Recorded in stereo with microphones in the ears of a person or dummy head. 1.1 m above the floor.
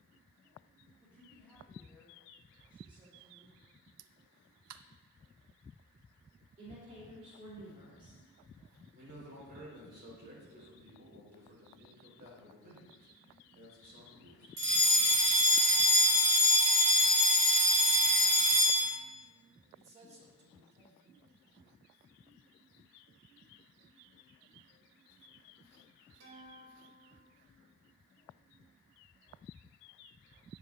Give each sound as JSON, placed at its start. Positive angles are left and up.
{"t": 1.0, "sound": "a man speaking", "side_deg": -5, "distance_m": 5.5}
{"t": 4.0, "sound": "a pop", "side_deg": -75, "distance_m": 0.6}
{"t": 6.6, "sound": "a woman speaking", "side_deg": -40, "distance_m": 3.0}
{"t": 8.9, "sound": "a man speaking", "side_deg": -45, "distance_m": 4.5}
{"t": 14.6, "sound": "a fire alarm", "side_deg": -40, "distance_m": 2.0}
{"t": 19.8, "sound": "a man speaking", "side_deg": -30, "distance_m": 2.5}
{"t": 26.2, "sound": "a guitar", "side_deg": -75, "distance_m": 3.0}